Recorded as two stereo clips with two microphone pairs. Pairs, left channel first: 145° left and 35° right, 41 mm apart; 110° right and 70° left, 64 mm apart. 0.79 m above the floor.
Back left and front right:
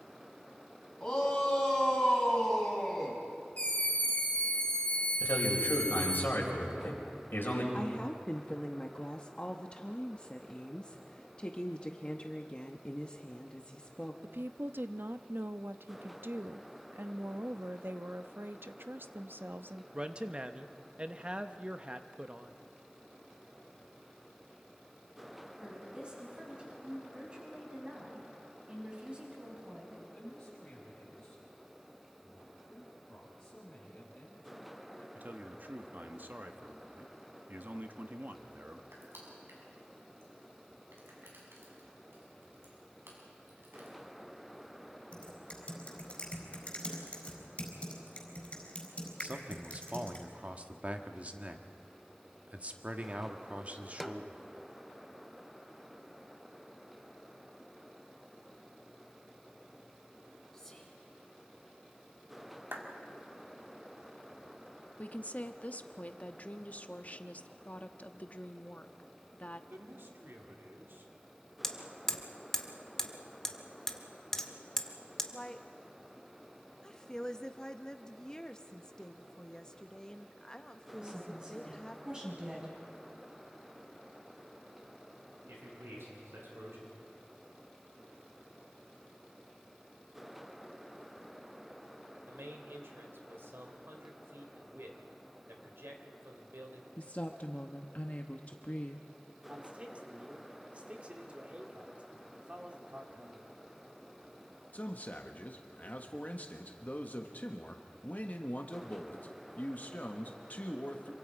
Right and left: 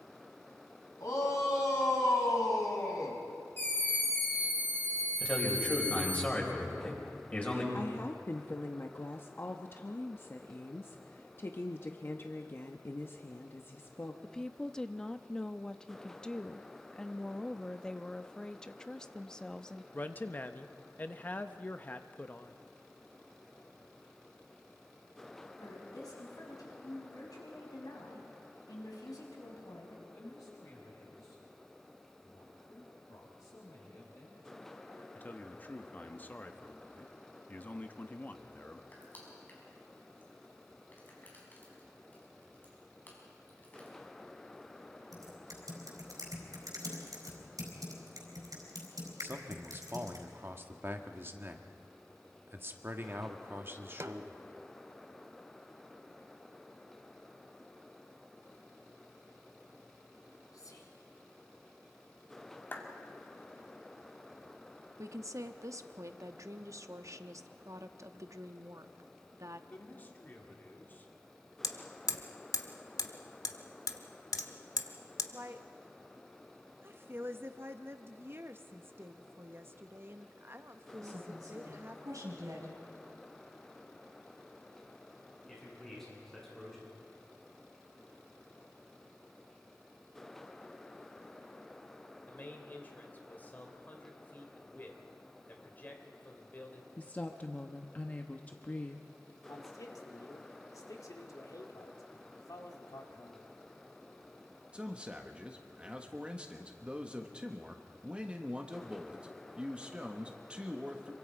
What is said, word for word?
To tell you the truth, I am sorry for it. He is only... I have been filling my glass all the time, said Ames, taking the decanter again in his hand as he spoke. The people did not know what he could do, and moreover, they were afraid to trust themselves and run to Mammy and have your hat put on. This infirmity can be virtually denied in refusing to employ them. To tell you the truth, I am sorry for him. He is only twenty-one, Arrow. Something was falling across the back of his neck and spreading out across his shoulder. See. We can say at this point that dream distortion is the product of the dream work. That the mystery of it is. Why, I feel as if I'd lived years since day before yesterday, and I don't feel as if it happened. Wasn't dead. If you please, let's approach it. The main entrance was some hundred feet width that projected from the building. He stopped a moment, unable to breathe. Hans takes the needle, sticks it into a hay belt, and follows the cart home. Some savages, as for instance those of Timor, when in want of bullets, use stones two or three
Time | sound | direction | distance
1.0 | a shout | 140° right | 6 m
3.6 | a scream | 160° right | 1.6 m
5.2 | a man speaking | straight behind | 5 m
7.7 | a woman speaking | 155° right | 0.9 m
14.2 | a woman speaking | 35° right | 0.8 m
19.9 | a woman speaking | 75° right | 0.9 m
25.6 | a woman speaking | 100° right | 5 m
30.1 | a man speaking | 135° right | 6 m
35.1 | a man speaking | 55° right | 1.2 m
38.9 | crushing | 50° right | 5.5 m
45.1 | typing on a keyboard | 85° left | 4.5 m
49.2 | a man speaking | 20° left | 1.4 m
54.0 | a snare drum | 55° left | 0.8 m
60.5 | whispering | 135° right | 4 m
62.7 | a clap | 55° right | 2 m
65.0 | a woman speaking | 100° left | 0.9 m
69.7 | a man speaking | 55° right | 2.5 m
71.6 | hammering | 135° right | 1.2 m
75.3 | a woman speaking | 85° left | 1.0 m
81.0 | a woman speaking | 40° left | 5.5 m
85.5 | a man speaking | 30° right | 8.5 m
92.3 | a man speaking | 50° right | 3 m
97.0 | a woman speaking | 170° right | 1.0 m
99.5 | a man speaking | 90° right | 2 m
104.7 | a man speaking | 135° left | 1.3 m